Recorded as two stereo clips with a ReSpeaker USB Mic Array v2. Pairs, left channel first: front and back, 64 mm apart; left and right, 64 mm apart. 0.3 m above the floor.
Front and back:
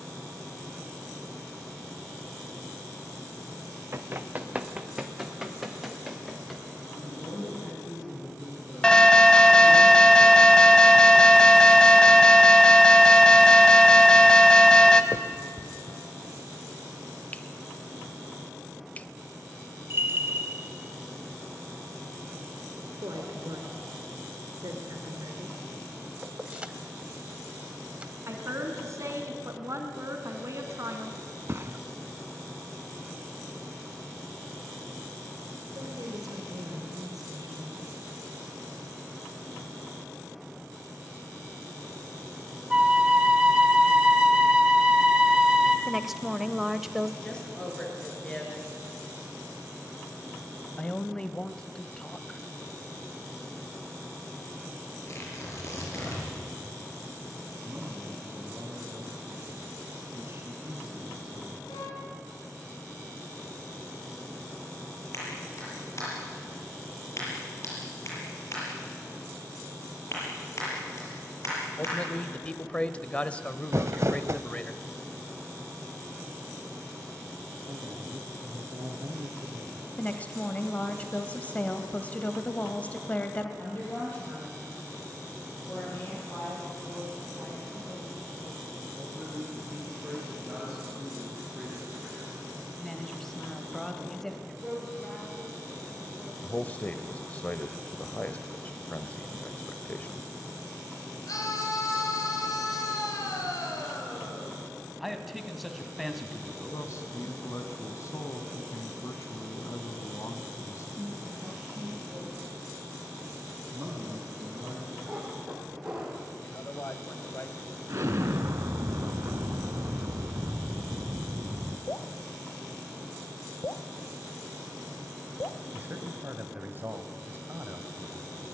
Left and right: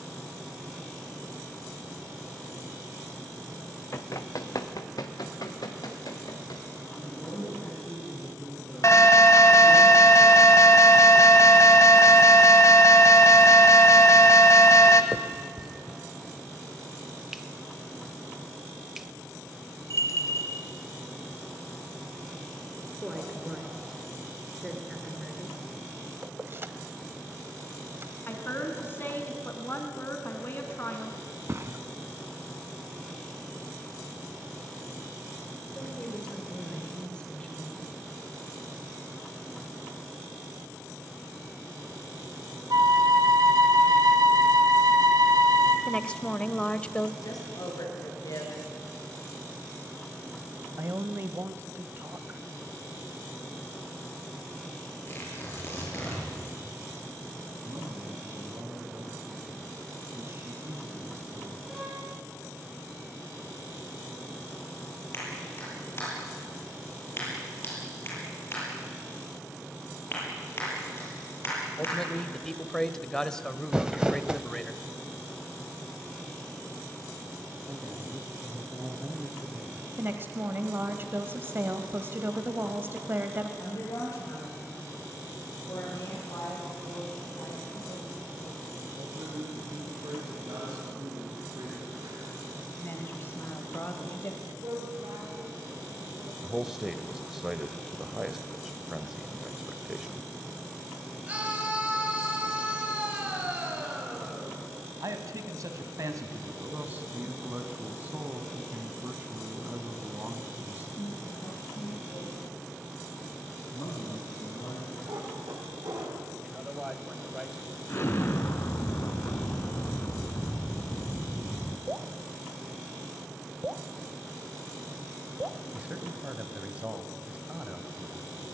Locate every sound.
3.9 s running footsteps: 130° left, 1.3 m; by 6.7 s 85° left, 4 m
6.9 s a woman speaking: 30° left, 7.5 m
8.8 s an alarm: 75° left, 1.3 m
15.1 s a finger snap: 15° right, 0.8 m
19.9 s a bell: 130° left, 1.4 m
23.0 s a woman speaking: 170° right, 4.5 m
26.2 s keys jangling: 120° right, 1.0 m
28.3 s a woman speaking: 145° left, 2.5 m
31.5 s a thud: 135° right, 0.8 m
35.7 s a woman speaking: 165° left, 4.5 m
42.7 s a flute: 105° right, 1.3 m
45.9 s a woman speaking: 105° left, 0.9 m
47.2 s a woman speaking: 75° left, 5 m
50.8 s a man speaking: 70° right, 1.1 m
55.1 s tearing paper: 40° left, 6 m
57.6 s a man speaking: 135° right, 6.5 m
61.6 s a violin: 5° right, 6.5 m
65.1 s a clap: 40° left, 7.5 m
71.8 s a man speaking: 25° left, 0.9 m
73.7 s crumpling: 165° right, 0.6 m
77.7 s a man speaking: 155° right, 3.5 m
80.0 s a woman speaking: 55° right, 1.3 m
83.6 s a woman speaking: 55° left, 8 m
89.0 s a man speaking: 95° right, 6.5 m
92.8 s a woman speaking: 80° left, 1.7 m
94.5 s a woman speaking: 85° right, 6 m
96.4 s a man speaking: 15° right, 0.9 m
101.3 s a scream: 25° right, 4.5 m
105.0 s a man speaking: 90° right, 2 m
106.7 s a man speaking: 30° right, 1.9 m
111.0 s a woman speaking: 105° left, 6 m
113.7 s a man speaking: 120° left, 3 m
115.1 s a cat meowing: 100° right, 6 m
116.4 s a man speaking: 15° right, 1.9 m
117.9 s an explosion: 140° left, 1.0 m
121.9 s dripping: 30° right, 0.7 m
125.7 s a man speaking: 150° right, 1.9 m